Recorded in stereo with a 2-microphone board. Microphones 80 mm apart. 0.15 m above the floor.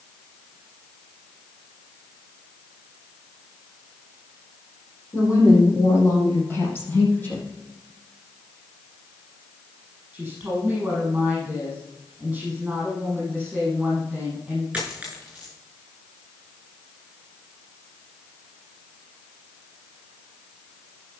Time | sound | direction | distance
5.1 | a woman speaking | 40° left (ahead or behind) | 6 m
10.1 | a woman speaking | 15° right (ahead or behind) | 5.5 m
14.7 | a dropped coin | 15° right (ahead or behind) | 7 m